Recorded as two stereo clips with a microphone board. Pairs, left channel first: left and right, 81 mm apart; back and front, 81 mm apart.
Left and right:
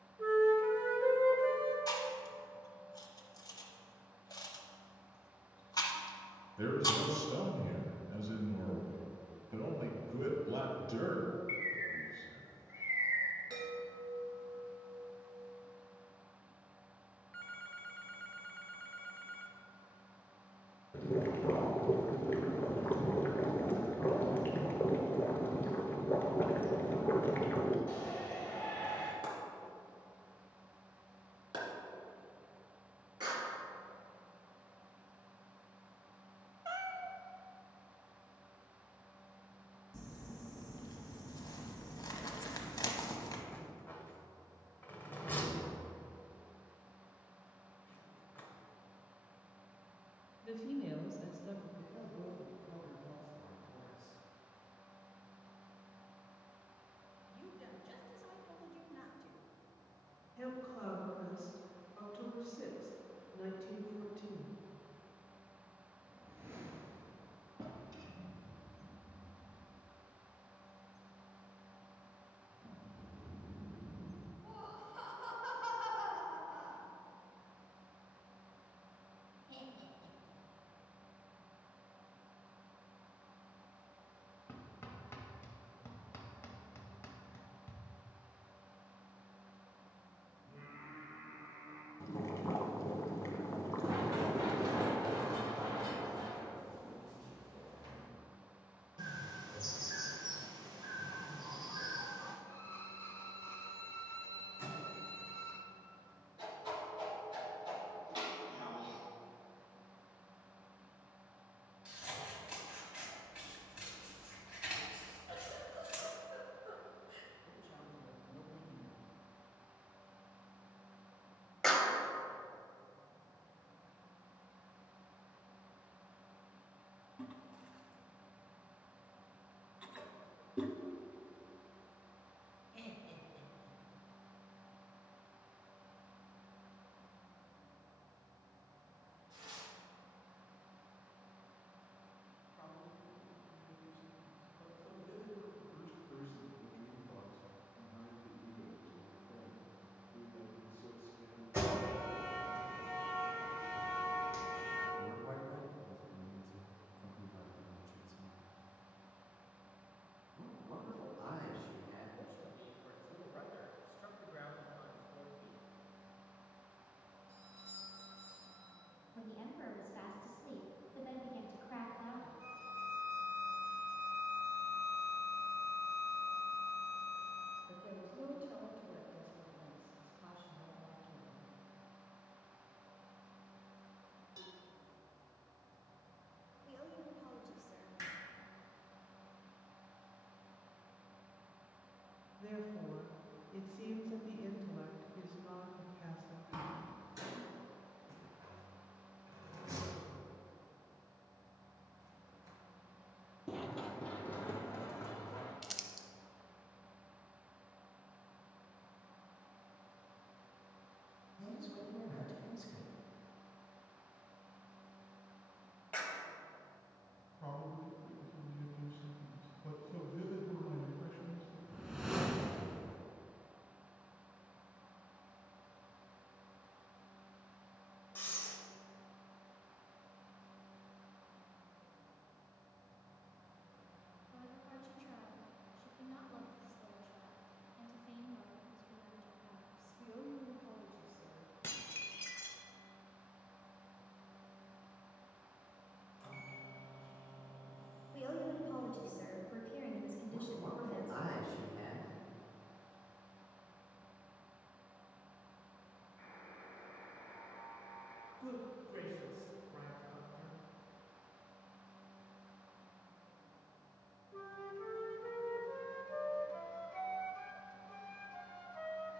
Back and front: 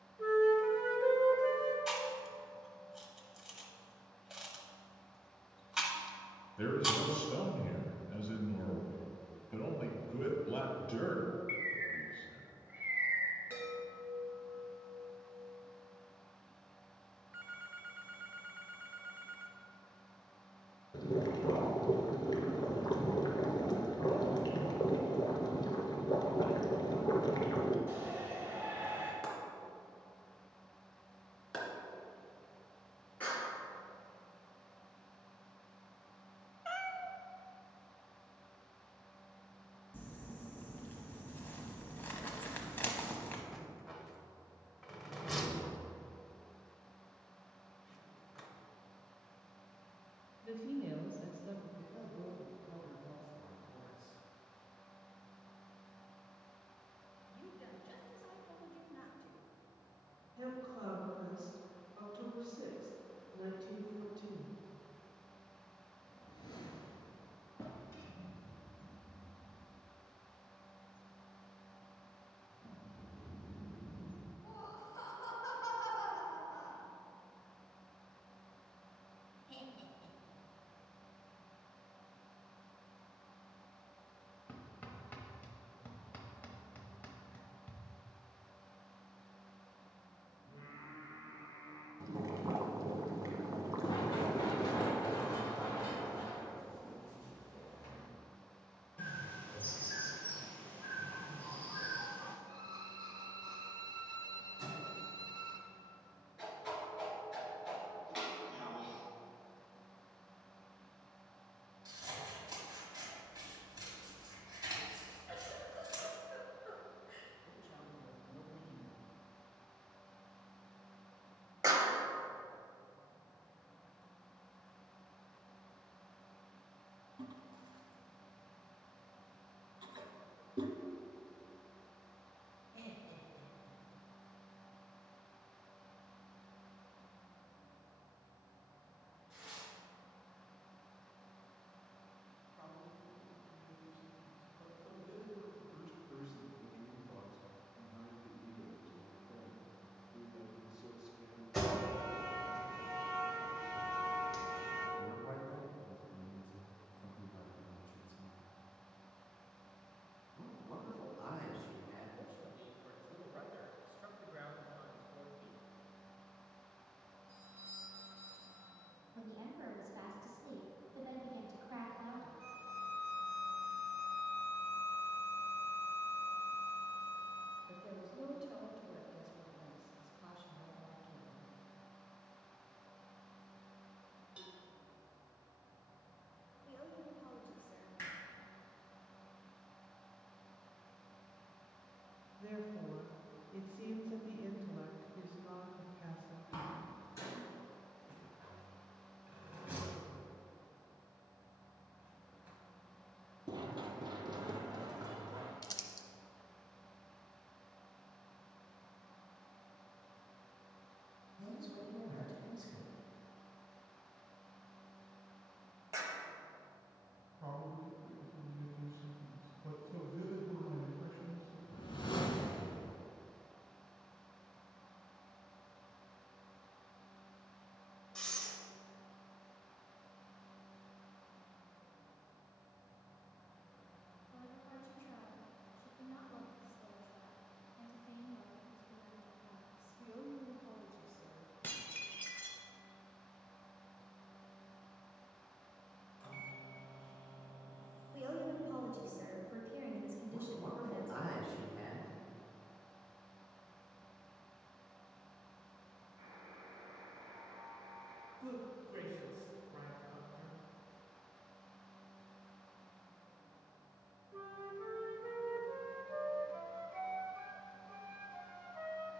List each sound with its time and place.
0.2 s a flute: 60° right, 1.2 m
1.9 s chewing: 85° left, 1.0 m
6.6 s a man speaking: 110° right, 1.3 m
11.5 s a bird: 60° right, 0.7 m
13.5 s a chime: 60° right, 1.7 m
17.3 s a phone ringing: 35° left, 0.5 m
20.9 s boiling: 150° left, 1.0 m
27.9 s a shout: 45° left, 1.0 m
29.2 s chopping: 95° right, 1.9 m
33.2 s a clap: 110° right, 2.5 m
36.6 s a cat meowing: 100° right, 0.6 m
39.9 s crumpling: 115° left, 0.8 m
43.5 s a rattle: 95° left, 0.9 m
50.4 s a woman speaking: 20° right, 1.0 m
51.8 s a man speaking: 90° right, 2 m
57.3 s a woman speaking: 155° right, 1.1 m
60.4 s a woman speaking: 10° left, 1.9 m
66.1 s a whoosh: 150° right, 0.9 m
67.6 s a drawer: 125° right, 1.6 m
74.4 s laughter: 165° right, 1.3 m
79.5 s laughter: 95° right, 1.7 m
84.5 s hammering: 125° left, 1.0 m
90.5 s singing: 145° right, 2.0 m
92.0 s boiling: 40° left, 0.8 m
93.8 s running footsteps: 150° right, 1.0 m; by 98.0 s 125° right, 7 m
99.0 s a bird: 110° right, 1.3 m
102.5 s a violin: 30° left, 0.6 m
104.6 s a microwave: 35° right, 2 m
106.4 s a whoosh: 90° right, 2.5 m
111.8 s scissors: 15° right, 2 m
115.3 s a giggle: 105° right, 2 m
117.3 s a man speaking: 130° left, 1.2 m
121.6 s a clap: 10° left, 1.0 m
127.2 s a toilet flushing: 15° right, 0.6 m
132.7 s laughter: straight ahead, 1.4 m
139.3 s tearing paper: 80° right, 2.5 m
142.6 s a man speaking: 55° left, 1.8 m
145.6 s a man speaking: 70° left, 1.5 m
151.5 s an alarm: 95° right, 2.5 m
155.0 s a man speaking: 120° right, 1.4 m
160.3 s a man speaking: 90° right, 2 m
162.2 s a man speaking: 55° left, 1.1 m
167.3 s a doorbell: 50° right, 2.5 m
169.1 s a woman speaking: 30° left, 1.9 m
172.4 s a violin: 60° right, 2.5 m
177.7 s a woman speaking: 70° right, 0.9 m
184.4 s a cowbell: 75° right, 1.0 m
186.7 s a woman speaking: 170° right, 0.9 m
188.0 s hammering: 125° right, 2 m
192.4 s a woman speaking: 35° right, 1.0 m
196.5 s a door slam: 130° right, 2.5 m
198.1 s a rattle: 65° right, 1.5 m
203.5 s running footsteps: 10° right, 0.5 m; by 205.5 s 35° left, 1.5 m
205.6 s crumpling: straight behind, 0.6 m
211.4 s a man speaking: straight ahead, 2.5 m
215.9 s a clap: 25° left, 1.2 m
217.4 s a man speaking: 35° left, 2 m
221.7 s a whoosh: 175° right, 0.6 m
228.2 s breathing: 110° left, 0.8 m
234.3 s a woman speaking: 165° left, 1.0 m
240.0 s a woman speaking: 40° right, 1.3 m
241.6 s dishes clattering: 130° left, 0.7 m
246.2 s a microwave: 155° left, 1.3 m
248.1 s a woman speaking: 40° left, 1.2 m
250.3 s a man speaking: 80° right, 2.5 m
256.2 s a buzzer: 25° left, 1.5 m
258.4 s a man speaking: 50° right, 2 m
264.3 s a flute: 30° left, 0.8 m